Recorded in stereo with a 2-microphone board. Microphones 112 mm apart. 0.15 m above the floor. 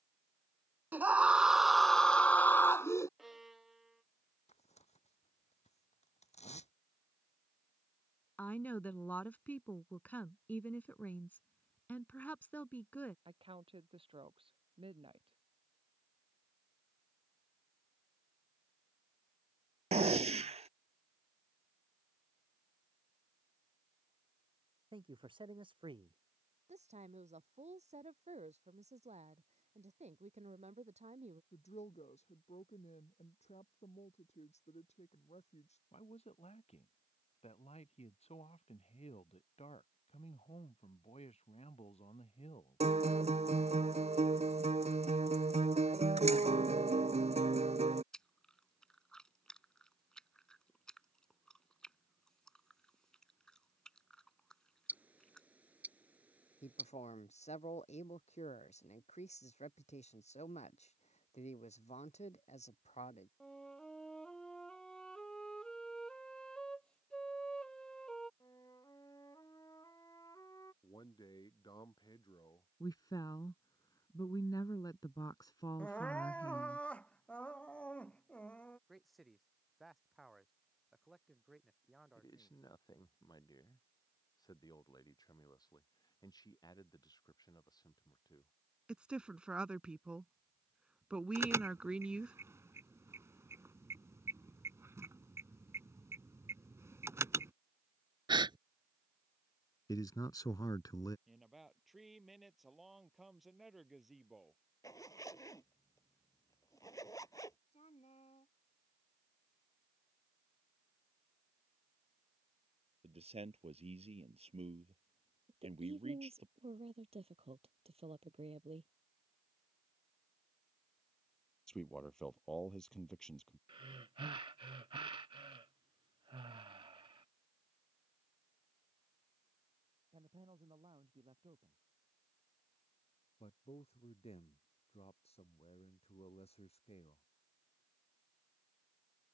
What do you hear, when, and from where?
0.9 s a scream: 15° right (ahead or behind); by 3.1 s 30° left (ahead or behind)
3.2 s a violin: centre (ahead or behind)
4.5 s tearing paper: 80° left
8.4 s a woman speaking: 15° left (ahead or behind)
13.2 s a woman speaking: 55° right (ahead or behind)
19.9 s a gunshot: 75° right (ahead or behind)
24.9 s a man speaking: 45° right (ahead or behind)
26.7 s a woman speaking: 80° right
31.5 s a woman speaking: 80° left
35.9 s a man speaking: 70° left (ahead or behind)
42.8 s a guitar: 75° right (ahead or behind)
48.1 s chewing: 5° left (ahead or behind)
54.9 s ticking: 15° right (ahead or behind)
56.6 s a man speaking: 80° left
63.4 s a flute: 5° left (ahead or behind)
68.4 s a flute: 30° left (ahead or behind)
70.8 s a man speaking: 40° left (ahead or behind)
72.8 s a woman speaking: 35° left (ahead or behind)
75.8 s crying: 10° left (ahead or behind)
78.9 s a man speaking: centre (ahead or behind)
82.2 s a man speaking: 35° left (ahead or behind)
88.9 s a woman speaking: 10° right (ahead or behind)
91.3 s an alarm: 25° right (ahead or behind)
98.3 s a gasp: 45° right (ahead or behind)
99.9 s a man speaking: 35° left (ahead or behind)
101.3 s a man speaking: centre (ahead or behind)
104.8 s a zipper: 30° left (ahead or behind)
107.7 s a woman speaking: 70° left (ahead or behind)
113.0 s a man speaking: 65° right (ahead or behind)
115.5 s a woman speaking: 60° right (ahead or behind)
121.7 s a man speaking: 5° left (ahead or behind)
123.7 s breathing: 50° right (ahead or behind)
130.1 s a man speaking: 55° right (ahead or behind)
133.4 s a man speaking: 65° left (ahead or behind)